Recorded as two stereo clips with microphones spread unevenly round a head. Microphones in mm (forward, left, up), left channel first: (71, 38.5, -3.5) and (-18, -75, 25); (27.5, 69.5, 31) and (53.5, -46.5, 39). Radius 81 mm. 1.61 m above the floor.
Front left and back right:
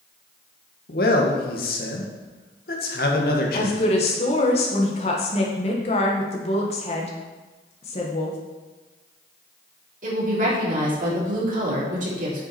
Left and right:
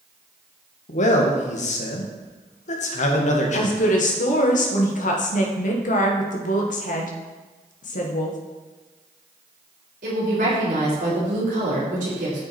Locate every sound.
0.9 s a man speaking: 85° left, 1.6 m
3.5 s a woman speaking: 105° left, 1.6 m
10.0 s a woman speaking: 105° right, 3.5 m